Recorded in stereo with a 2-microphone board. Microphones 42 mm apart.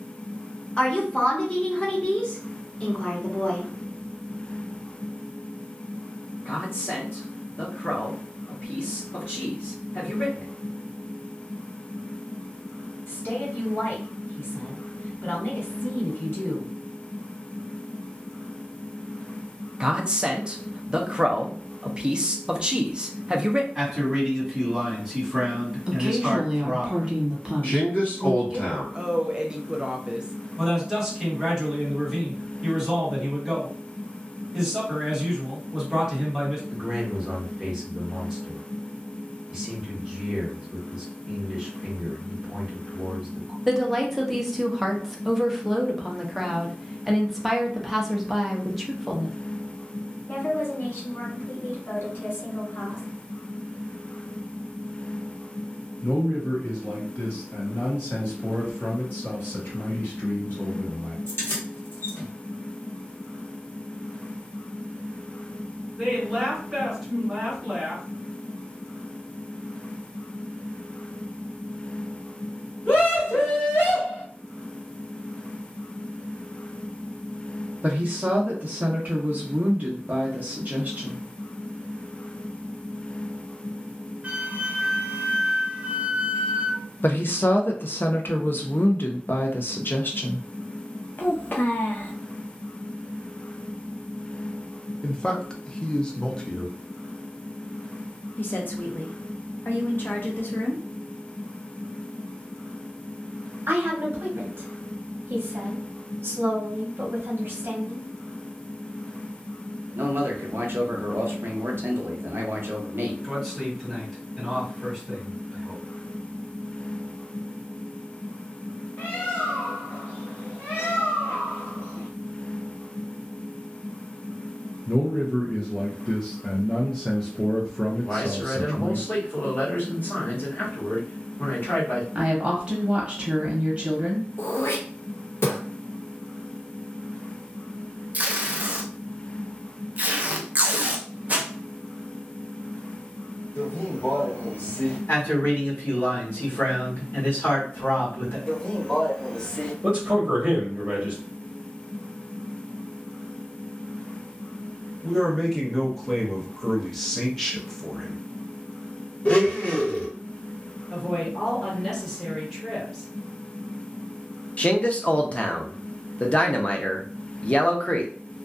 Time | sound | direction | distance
0.8 | a woman speaking | 25° left (ahead or behind) | 1.0 m
6.5 | a man speaking | 70° left (ahead or behind) | 1.1 m
13.1 | a woman speaking | 75° left (ahead or behind) | 1.5 m
19.8 | a man speaking | 25° right (ahead or behind) | 0.5 m
23.8 | a man speaking | 5° right (ahead or behind) | 1.6 m
25.9 | a woman speaking | 20° right (ahead or behind) | 0.9 m
27.6 | a man speaking | 40° left (ahead or behind) | 1.3 m
28.9 | a woman speaking | 20° right (ahead or behind) | 0.6 m
30.6 | a man speaking | 10° right (ahead or behind) | 1.3 m
36.7 | a man speaking | centre (ahead or behind) | 1.2 m
43.7 | a woman speaking | 5° right (ahead or behind) | 0.6 m
50.3 | a woman speaking | 70° left (ahead or behind) | 1.6 m
56.0 | a man speaking | 65° left (ahead or behind) | 1.3 m
61.3 | keys jangling | 75° left (ahead or behind) | 1.1 m
66.0 | a woman speaking | 10° right (ahead or behind) | 1.6 m
72.8 | a scream | 70° left (ahead or behind) | 1.5 m
77.8 | a woman speaking | 45° right (ahead or behind) | 0.7 m
84.2 | a flute | 30° right (ahead or behind) | 0.5 m
87.0 | a woman speaking | 60° left (ahead or behind) | 0.5 m
91.2 | a child speaking | 55° left (ahead or behind) | 0.7 m
95.0 | a man speaking | 20° left (ahead or behind) | 0.6 m
98.4 | a woman speaking | 55° left (ahead or behind) | 0.8 m
103.7 | a woman speaking | 70° right (ahead or behind) | 1.2 m
110.0 | a man speaking | 70° right (ahead or behind) | 0.7 m
113.2 | a man speaking | 5° right (ahead or behind) | 1.6 m
119.0 | a bird | 65° left (ahead or behind) | 1.6 m
124.9 | a man speaking | 10° left (ahead or behind) | 0.6 m
128.0 | a man speaking | 55° left (ahead or behind) | 1.2 m
132.2 | a woman speaking | 30° right (ahead or behind) | 0.8 m
134.4 | throat clearing | 85° left | 0.6 m
138.1 | tape being pulled | 40° right (ahead or behind) | 0.6 m
143.6 | a man speaking | 45° left (ahead or behind) | 1.2 m
145.1 | a man speaking | 65° left (ahead or behind) | 1.5 m
148.5 | a man speaking | 20° left (ahead or behind) | 0.9 m
149.8 | a man speaking | 30° right (ahead or behind) | 1.2 m
155.0 | a man speaking | 5° left (ahead or behind) | 0.9 m
159.2 | a blender | 35° left (ahead or behind) | 0.7 m
160.9 | a woman speaking | 5° right (ahead or behind) | 1.3 m
164.6 | a man speaking | 35° left (ahead or behind) | 0.6 m